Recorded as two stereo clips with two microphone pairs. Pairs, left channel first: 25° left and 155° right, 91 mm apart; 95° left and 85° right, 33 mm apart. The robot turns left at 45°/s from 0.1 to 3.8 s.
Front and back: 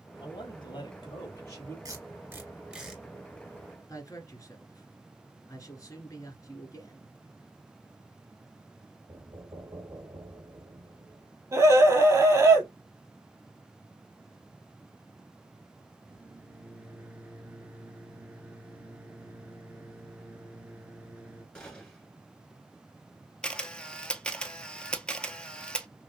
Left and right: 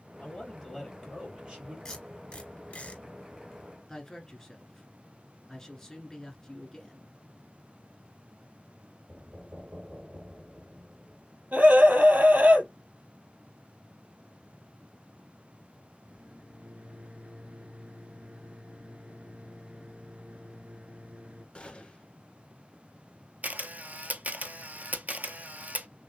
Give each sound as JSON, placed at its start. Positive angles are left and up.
{"t": 0.2, "sound": "a man speaking", "azimuth_deg": 35, "distance_m": 3.0}
{"t": 1.9, "sound": "tape being pulled", "azimuth_deg": 165, "distance_m": 2.5}
{"t": 3.9, "sound": "a man speaking", "azimuth_deg": 30, "distance_m": 1.5}
{"t": 9.1, "sound": "knocking", "azimuth_deg": -125, "distance_m": 3.5}
{"t": 11.5, "sound": "a scream", "azimuth_deg": -105, "distance_m": 2.5}
{"t": 16.1, "sound": "a microwave", "azimuth_deg": -90, "distance_m": 1.2}
{"t": 21.6, "sound": "a gunshot", "azimuth_deg": 95, "distance_m": 1.6}
{"t": 23.4, "sound": "a camera shutter", "azimuth_deg": -60, "distance_m": 0.7}